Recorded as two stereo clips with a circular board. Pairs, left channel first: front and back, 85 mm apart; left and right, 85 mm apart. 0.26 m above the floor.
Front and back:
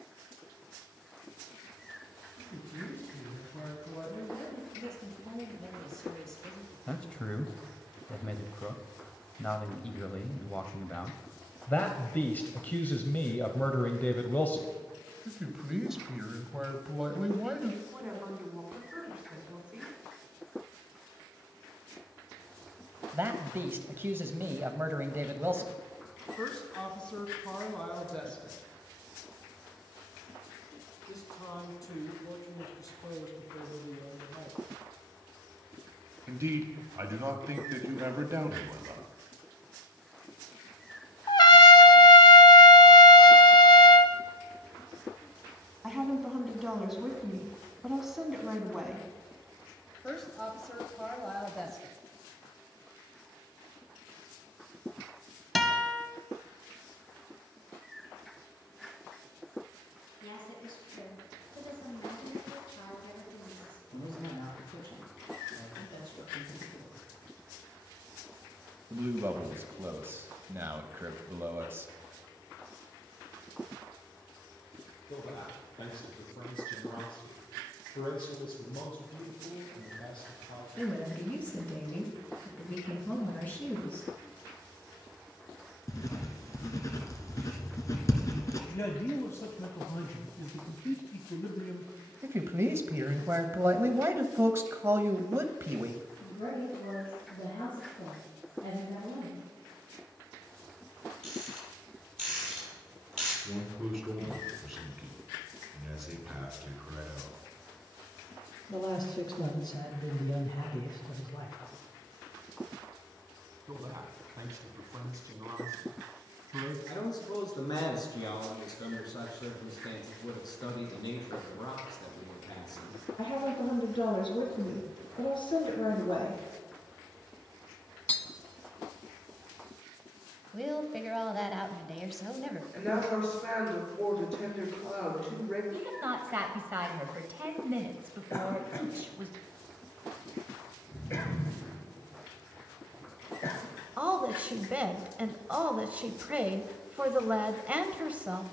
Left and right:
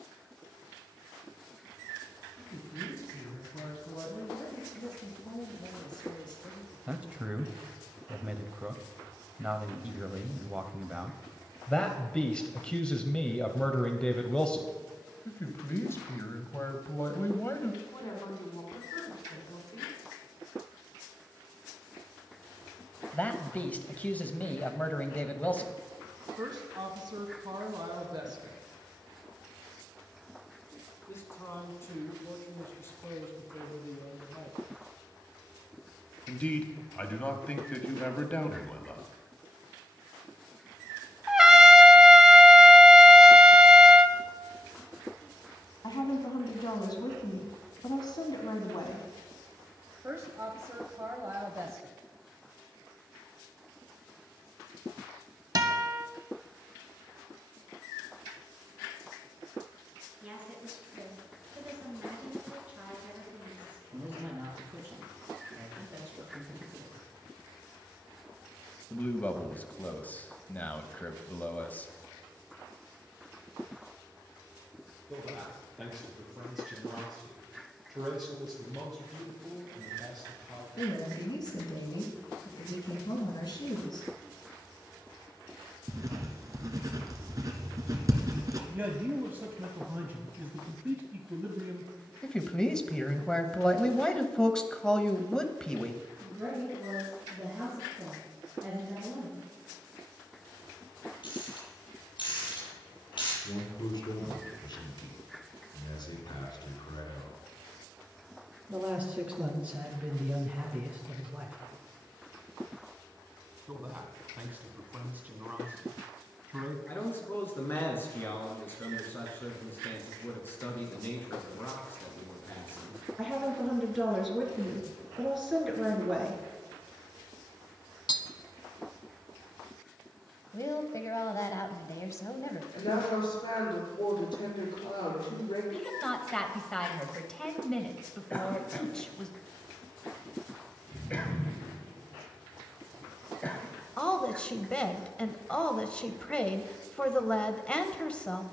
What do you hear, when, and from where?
2.4 s a man speaking: 55° left, 2.5 m
4.8 s a woman speaking: 80° left, 3 m
6.9 s a man speaking: 50° right, 0.9 m
11.7 s a man speaking: 30° left, 1.0 m
15.2 s a man speaking: 100° left, 1.3 m
17.9 s a woman speaking: 105° left, 2.5 m
23.1 s a man speaking: 145° left, 1.1 m
26.4 s a woman speaking: 75° right, 2 m
31.1 s a man speaking: 35° left, 2.5 m
36.3 s a man speaking: 155° left, 1.3 m
41.3 s a trumpet: 10° right, 0.6 m
45.8 s a woman speaking: 95° left, 2 m
50.0 s a woman speaking: 75° right, 1.1 m
55.5 s a guitar: 90° right, 1.0 m
60.2 s a woman speaking: 20° right, 4.5 m
63.9 s a man speaking: 25° right, 4.5 m
68.9 s a man speaking: 145° left, 1.1 m
75.1 s a man speaking: 5° right, 5 m
80.8 s a woman speaking: 70° left, 3.5 m
85.9 s writing: 45° right, 1.5 m
88.7 s a man speaking: 35° right, 1.2 m
92.2 s a man speaking: 165° left, 1.0 m
96.2 s a woman speaking: 15° right, 4.5 m
101.2 s a rattle: 80° left, 5.5 m
103.4 s a man speaking: 95° left, 3 m
108.7 s a man speaking: 20° right, 2.5 m
113.7 s a man speaking: 150° right, 2 m
116.9 s a man speaking: 30° left, 3 m
123.2 s a woman speaking: 5° right, 3.5 m
128.1 s tapping: 65° left, 0.8 m
130.5 s a woman speaking: 90° left, 1.2 m
132.7 s a woman speaking: 80° left, 4.5 m
135.7 s a woman speaking: 160° left, 1.2 m
138.3 s a cough: 30° left, 1.2 m
144.0 s a woman speaking: 140° left, 1.0 m